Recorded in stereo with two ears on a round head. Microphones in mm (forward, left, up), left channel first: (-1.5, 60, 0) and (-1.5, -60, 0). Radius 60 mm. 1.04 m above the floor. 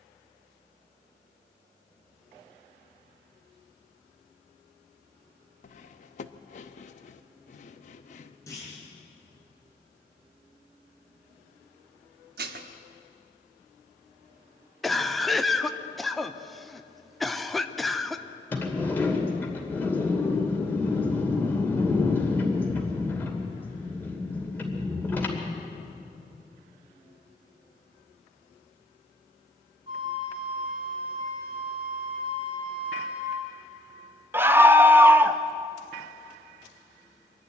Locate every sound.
5.6 s cutlery clinking: 55° left (ahead or behind), 0.9 m
8.5 s a clunk: 25° left (ahead or behind), 5.5 m
12.4 s dishes clattering: 80° right, 1.2 m
14.8 s a cough: centre (ahead or behind), 0.8 m
18.5 s a sliding door: 15° left (ahead or behind), 2.5 m
29.9 s a flute: 40° right (ahead or behind), 3.5 m
34.3 s a scream: 15° right (ahead or behind), 0.8 m